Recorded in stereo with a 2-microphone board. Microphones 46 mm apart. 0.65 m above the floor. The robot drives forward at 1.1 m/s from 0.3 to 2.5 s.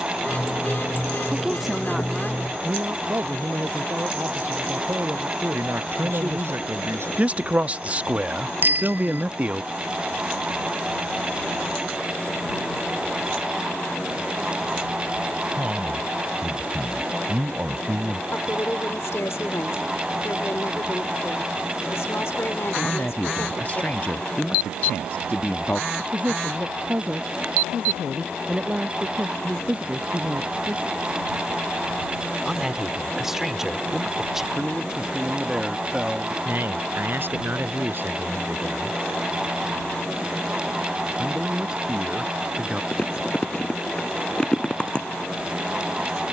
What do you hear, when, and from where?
1.3 s a woman speaking: 5° right (ahead or behind); by 2.5 s centre (ahead or behind)
2.6 s a man speaking: 50° right (ahead or behind)
5.5 s a man speaking: 60° right (ahead or behind)
7.2 s a man speaking: 30° right (ahead or behind)
8.6 s a bicycle bell: 45° right (ahead or behind)
15.6 s a man speaking: 30° right (ahead or behind)
18.3 s a woman speaking: 70° left (ahead or behind)
22.8 s a man speaking: 35° left (ahead or behind)
26.0 s a woman speaking: 35° right (ahead or behind)
32.5 s a man speaking: 10° right (ahead or behind)
34.5 s a man speaking: 20° right (ahead or behind)
36.5 s a man speaking: 50° right (ahead or behind)
41.2 s a man speaking: 20° right (ahead or behind)
42.9 s chewing: 20° left (ahead or behind)